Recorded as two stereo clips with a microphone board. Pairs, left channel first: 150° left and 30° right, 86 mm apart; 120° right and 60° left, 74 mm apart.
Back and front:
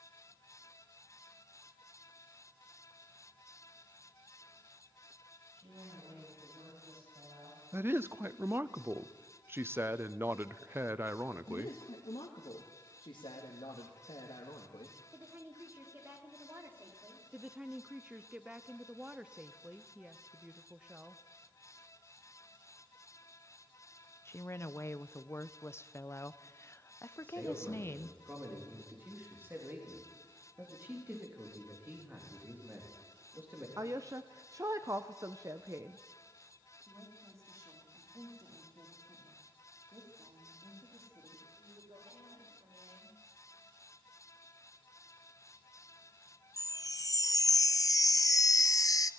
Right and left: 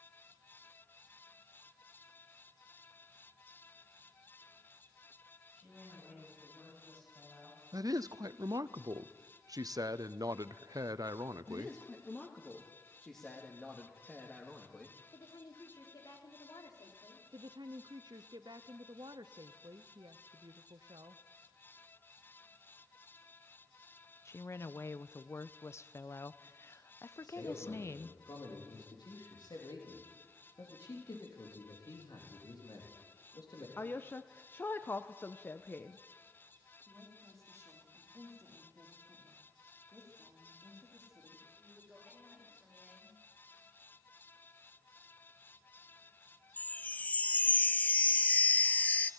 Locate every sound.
5.5 s a woman speaking: 35° right, 9.5 m
7.7 s a man speaking: 30° left, 0.6 m
11.5 s a man speaking: 165° left, 2 m
15.1 s a woman speaking: 90° right, 3.5 m
17.3 s a woman speaking: 50° left, 0.7 m
24.2 s a woman speaking: 160° right, 0.7 m
27.2 s a man speaking: 95° right, 3 m
33.8 s a woman speaking: 65° right, 0.7 m
36.9 s a woman speaking: 10° left, 3 m
41.6 s a woman speaking: 20° right, 7 m
46.6 s a chime: straight behind, 0.5 m